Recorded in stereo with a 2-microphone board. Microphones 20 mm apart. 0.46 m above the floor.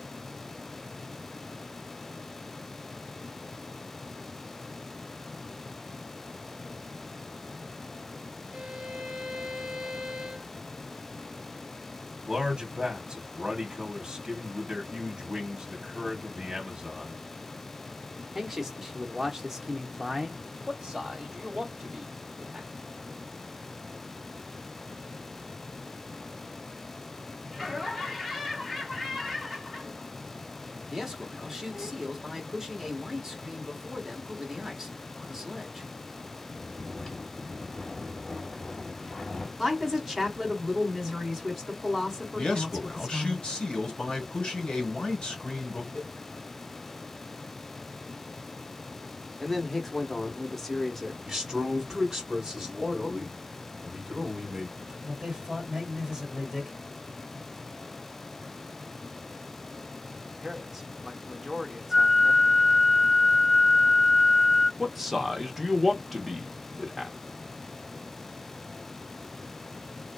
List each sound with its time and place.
8.5 s a violin: 25° right (ahead or behind), 0.6 m
12.3 s a man speaking: 35° right (ahead or behind), 1.0 m
18.4 s a man speaking: 20° right (ahead or behind), 0.8 m
20.7 s a man speaking: 35° right (ahead or behind), 1.4 m
27.5 s laughter: 5° right (ahead or behind), 1.6 m
30.9 s a man speaking: 15° right (ahead or behind), 1.2 m
36.5 s snoring: 40° left (ahead or behind), 1.6 m
39.6 s a woman speaking: 10° right (ahead or behind), 1.9 m
42.4 s a man speaking: 55° left (ahead or behind), 1.4 m
46.0 s a cowbell: 65° left (ahead or behind), 0.9 m
49.4 s a man speaking: 10° left (ahead or behind), 0.8 m
51.2 s a man speaking: 35° right (ahead or behind), 1.7 m
55.0 s a man speaking: 35° right (ahead or behind), 1.7 m
60.2 s a man speaking: 15° right (ahead or behind), 0.7 m
61.9 s a flute: 5° right (ahead or behind), 1.1 m
64.8 s a man speaking: 5° right (ahead or behind), 0.8 m